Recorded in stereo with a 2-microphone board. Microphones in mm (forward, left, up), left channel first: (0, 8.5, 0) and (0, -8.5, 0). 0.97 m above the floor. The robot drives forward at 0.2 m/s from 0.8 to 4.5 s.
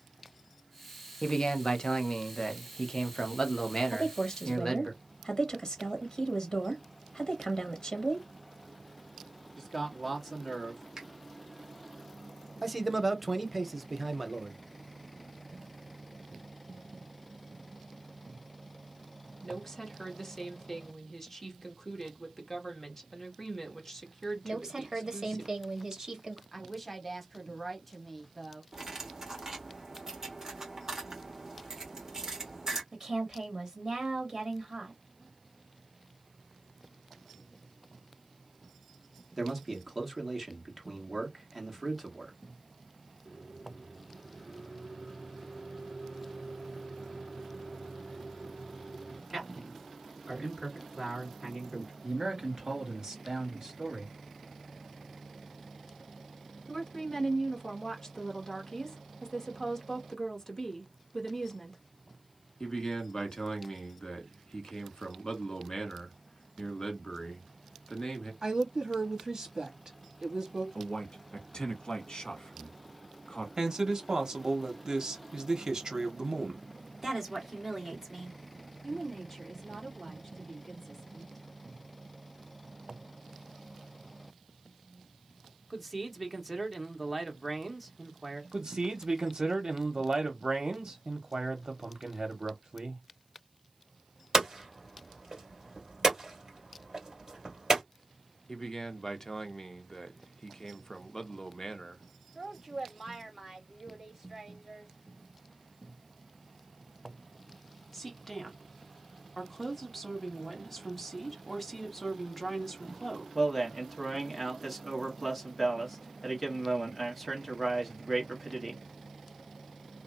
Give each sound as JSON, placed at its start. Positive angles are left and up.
{"t": 1.2, "sound": "a man speaking", "side_deg": 45, "distance_m": 0.7}
{"t": 3.9, "sound": "a woman speaking", "side_deg": 45, "distance_m": 0.9}
{"t": 9.6, "sound": "a man speaking", "side_deg": 10, "distance_m": 1.4}
{"t": 11.0, "sound": "a finger snap", "side_deg": -30, "distance_m": 1.3}
{"t": 12.6, "sound": "a man speaking", "side_deg": -10, "distance_m": 0.5}
{"t": 19.4, "sound": "a woman speaking", "side_deg": 25, "distance_m": 1.1}
{"t": 24.4, "sound": "a woman speaking", "side_deg": -35, "distance_m": 1.2}
{"t": 26.5, "sound": "a woman speaking", "side_deg": 5, "distance_m": 0.8}
{"t": 28.7, "sound": "cutlery clinking", "side_deg": -25, "distance_m": 1.3}
{"t": 32.9, "sound": "a woman speaking", "side_deg": -25, "distance_m": 1.9}
{"t": 39.4, "sound": "a man speaking", "side_deg": 0, "distance_m": 1.2}
{"t": 43.2, "sound": "a microwave", "side_deg": 0, "distance_m": 1.8}
{"t": 49.3, "sound": "a man speaking", "side_deg": 5, "distance_m": 1.9}
{"t": 52.0, "sound": "a man speaking", "side_deg": -40, "distance_m": 2.0}
{"t": 56.7, "sound": "a woman speaking", "side_deg": 30, "distance_m": 0.9}
{"t": 62.6, "sound": "a man speaking", "side_deg": 50, "distance_m": 1.2}
{"t": 68.4, "sound": "a woman speaking", "side_deg": -35, "distance_m": 1.6}
{"t": 70.8, "sound": "a man speaking", "side_deg": 60, "distance_m": 1.4}
{"t": 73.6, "sound": "a man speaking", "side_deg": -45, "distance_m": 0.8}
{"t": 77.0, "sound": "a woman speaking", "side_deg": -5, "distance_m": 1.9}
{"t": 78.8, "sound": "a woman speaking", "side_deg": 10, "distance_m": 1.9}
{"t": 85.7, "sound": "a man speaking", "side_deg": 0, "distance_m": 0.7}
{"t": 88.5, "sound": "a man speaking", "side_deg": -55, "distance_m": 0.6}
{"t": 94.3, "sound": "hammering", "side_deg": -30, "distance_m": 1.8}
{"t": 98.5, "sound": "a man speaking", "side_deg": 35, "distance_m": 0.7}
{"t": 102.3, "sound": "a woman speaking", "side_deg": -10, "distance_m": 1.9}
{"t": 107.9, "sound": "a woman speaking", "side_deg": 20, "distance_m": 1.2}
{"t": 113.3, "sound": "a man speaking", "side_deg": 5, "distance_m": 1.2}